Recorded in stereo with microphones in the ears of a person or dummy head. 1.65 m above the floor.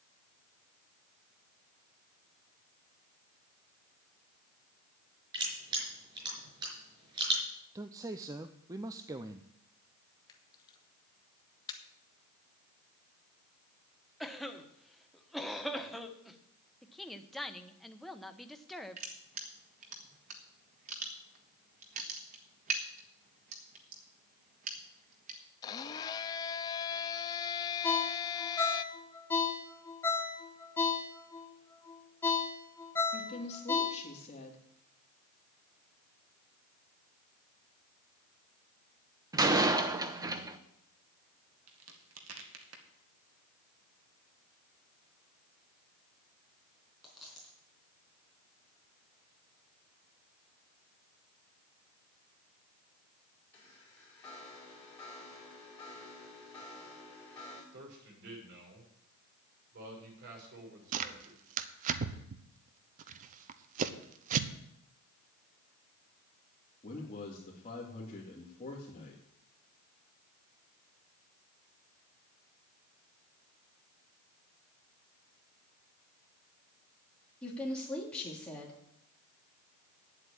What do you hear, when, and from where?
5.3 s crushing: 25° right (ahead or behind), 5 m
7.8 s a man speaking: 20° right (ahead or behind), 0.6 m
10.3 s a camera shutter: 20° left (ahead or behind), 1.4 m
14.2 s a cough: 5° left (ahead or behind), 1.2 m
16.8 s a woman speaking: 5° left (ahead or behind), 0.9 m
19.0 s crushing: 40° right (ahead or behind), 1.5 m
25.6 s a blender: 25° left (ahead or behind), 0.6 m
27.8 s a ringtone: 15° left (ahead or behind), 1.1 m
33.1 s a woman speaking: 40° left (ahead or behind), 3 m
39.3 s a door slam: 20° right (ahead or behind), 0.9 m
41.7 s a crack: 85° right, 1.9 m
47.0 s a dropped coin: centre (ahead or behind), 4 m
53.5 s a chime: 10° left (ahead or behind), 5.5 m
57.7 s a man speaking: 60° right (ahead or behind), 6.5 m
60.9 s tearing paper: 40° right (ahead or behind), 0.8 m
66.8 s a man speaking: 35° left (ahead or behind), 2.5 m
77.4 s a woman speaking: 5° left (ahead or behind), 3 m